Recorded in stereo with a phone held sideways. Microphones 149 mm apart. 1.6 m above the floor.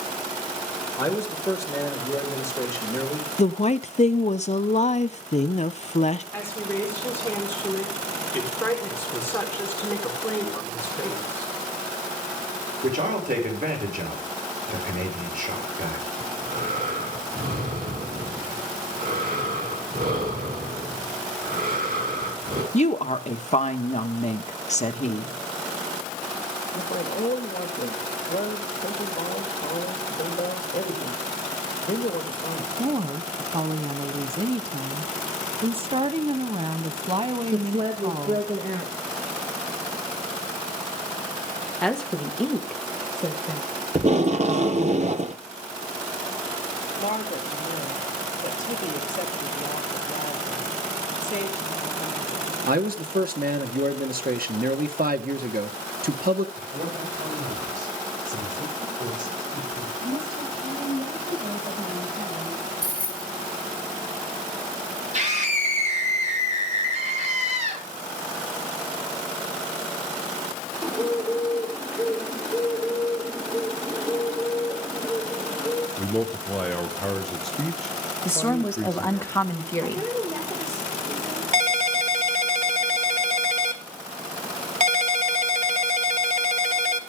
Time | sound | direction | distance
0.9 | a man speaking | 20° left (ahead or behind) | 5 m
3.4 | a woman speaking | 50° left (ahead or behind) | 0.6 m
6.3 | a woman speaking | 15° left (ahead or behind) | 4.5 m
12.8 | a man speaking | 70° right (ahead or behind) | 6 m
16.2 | breathing | 75° right (ahead or behind) | 4.5 m
22.7 | a woman speaking | 50° left (ahead or behind) | 1.3 m
26.7 | a man speaking | 65° left (ahead or behind) | 2 m
32.8 | a woman speaking | 40° right (ahead or behind) | 1.0 m
37.5 | a woman speaking | 50° right (ahead or behind) | 2 m
41.8 | a woman speaking | 5° left (ahead or behind) | 1.9 m
44.0 | tape being pulled | 50° right (ahead or behind) | 0.8 m
47.0 | a woman speaking | 55° left (ahead or behind) | 3 m
52.6 | a man speaking | 80° right | 1.3 m
56.6 | a man speaking | 65° right (ahead or behind) | 9 m
60.0 | a woman speaking | 85° right | 9 m
62.8 | keys jangling | 70° right (ahead or behind) | 3 m
65.1 | a scream | 55° right (ahead or behind) | 6 m
70.8 | a bird | 5° right (ahead or behind) | 2 m
76.0 | a man speaking | 5° left (ahead or behind) | 1.4 m
78.2 | a woman speaking | 15° left (ahead or behind) | 1.8 m
79.8 | a woman speaking | 20° right (ahead or behind) | 5 m
81.5 | a ringtone | 55° right (ahead or behind) | 1.4 m